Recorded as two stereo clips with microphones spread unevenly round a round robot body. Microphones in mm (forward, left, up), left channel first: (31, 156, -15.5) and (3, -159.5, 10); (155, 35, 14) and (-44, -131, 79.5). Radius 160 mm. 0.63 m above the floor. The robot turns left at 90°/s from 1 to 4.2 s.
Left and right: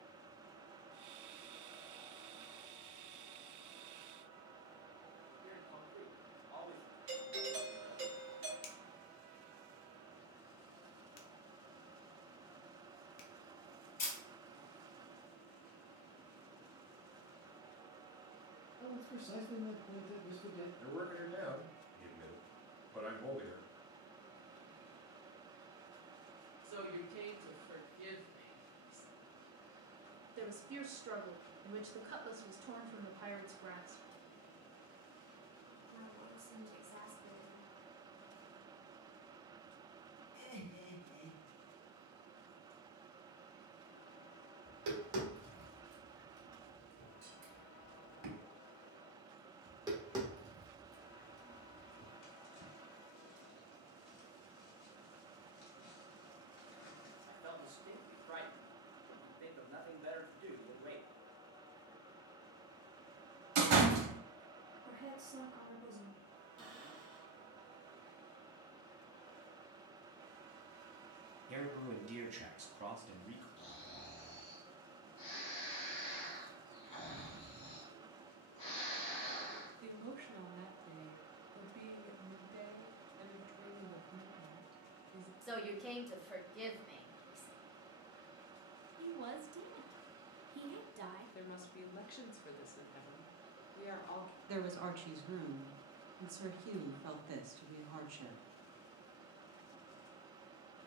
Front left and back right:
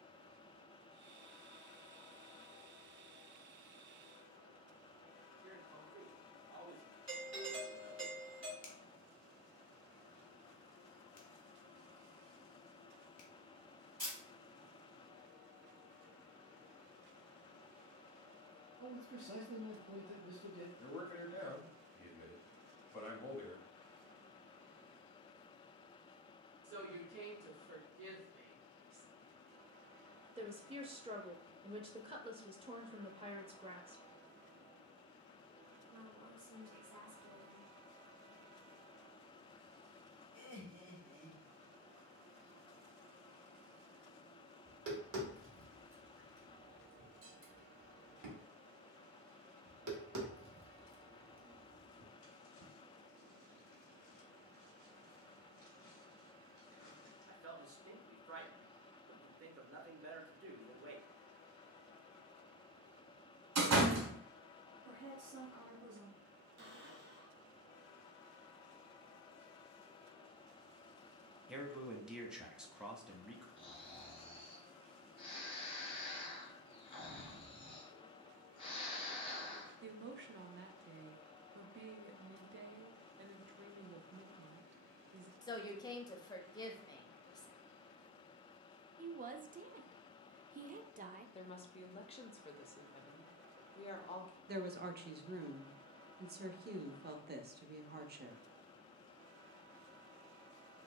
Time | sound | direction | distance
5.4 | a man speaking | 120° right | 2 m
7.1 | a doorbell | 120° right | 1.7 m
8.6 | a finger snap | 90° left | 0.7 m
14.0 | a camera shutter | 150° left | 1.3 m
18.8 | a man speaking | 160° left | 0.8 m
20.8 | a man speaking | 10° left | 0.9 m
26.6 | a woman speaking | 105° right | 1.3 m
30.4 | a woman speaking | 65° right | 0.7 m
35.9 | a woman speaking | 145° right | 1.8 m
40.3 | laughter | 130° left | 1.8 m
44.6 | tapping | 110° right | 1.8 m
49.7 | tapping | 175° right | 0.8 m
52.2 | a drawer | 95° left | 1.4 m
57.3 | a man speaking | 100° right | 1.3 m
63.5 | a door slam | 115° right | 2 m
64.8 | a woman speaking | 125° right | 1.0 m
66.6 | a cupboard door | 170° right | 1.1 m
71.5 | a man speaking | 35° right | 0.9 m
73.6 | snoring | 45° left | 1.3 m
79.8 | a woman speaking | 125° right | 0.5 m
85.4 | a woman speaking | 5° left | 0.7 m
89.0 | a woman speaking | 85° right | 0.5 m
91.3 | a woman speaking | 55° left | 0.6 m
94.5 | a woman speaking | 85° right | 0.7 m